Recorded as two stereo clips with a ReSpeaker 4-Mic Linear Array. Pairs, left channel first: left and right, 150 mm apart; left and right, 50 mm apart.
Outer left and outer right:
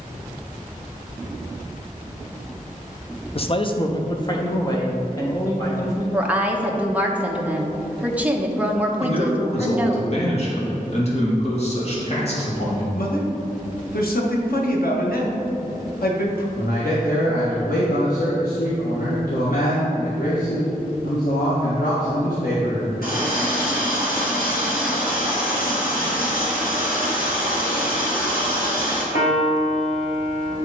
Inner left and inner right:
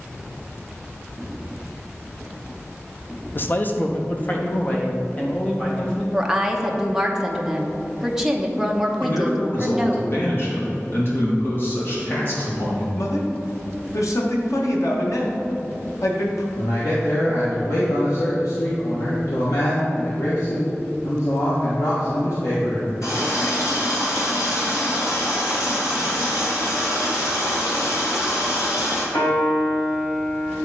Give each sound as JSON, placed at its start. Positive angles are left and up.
{"t": 3.4, "sound": "a man speaking", "side_deg": 40, "distance_m": 0.5}
{"t": 6.1, "sound": "a woman speaking", "side_deg": -10, "distance_m": 0.8}
{"t": 9.0, "sound": "a man speaking", "side_deg": 45, "distance_m": 2.0}
{"t": 12.9, "sound": "a man speaking", "side_deg": 85, "distance_m": 1.4}
{"t": 16.6, "sound": "a man speaking", "side_deg": 75, "distance_m": 1.3}
{"t": 23.0, "sound": "a running tap", "side_deg": 80, "distance_m": 1.9}
{"t": 29.1, "sound": "a piano", "side_deg": 70, "distance_m": 1.8}